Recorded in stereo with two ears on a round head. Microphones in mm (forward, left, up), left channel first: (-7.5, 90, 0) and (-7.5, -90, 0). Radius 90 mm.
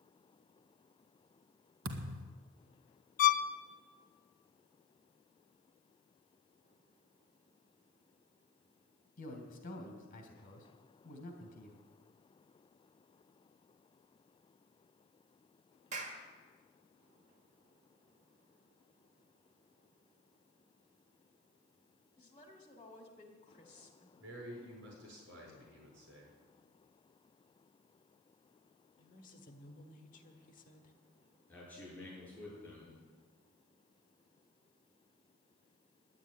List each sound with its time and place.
1.9 s a thud: 75° right (ahead or behind), 1.6 m
3.2 s a violin: 40° left (ahead or behind), 0.7 m
9.2 s a man speaking: 45° left (ahead or behind), 3 m
15.9 s a clap: 35° right (ahead or behind), 1.7 m
22.2 s a woman speaking: 25° left (ahead or behind), 1.7 m
24.2 s a man speaking: 65° right (ahead or behind), 6.5 m
29.0 s a woman speaking: 40° left (ahead or behind), 1.6 m
31.5 s a man speaking: 10° left (ahead or behind), 7.5 m